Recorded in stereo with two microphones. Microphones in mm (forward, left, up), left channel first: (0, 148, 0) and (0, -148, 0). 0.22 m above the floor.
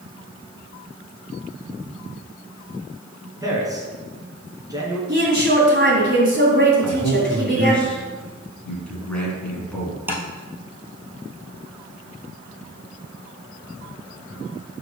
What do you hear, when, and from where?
3.4 s a man speaking: 10° right (ahead or behind), 2.5 m
5.1 s a woman speaking: 35° right (ahead or behind), 2.0 m
6.8 s a man speaking: 5° left (ahead or behind), 2.5 m
10.1 s tapping: 5° right (ahead or behind), 1.3 m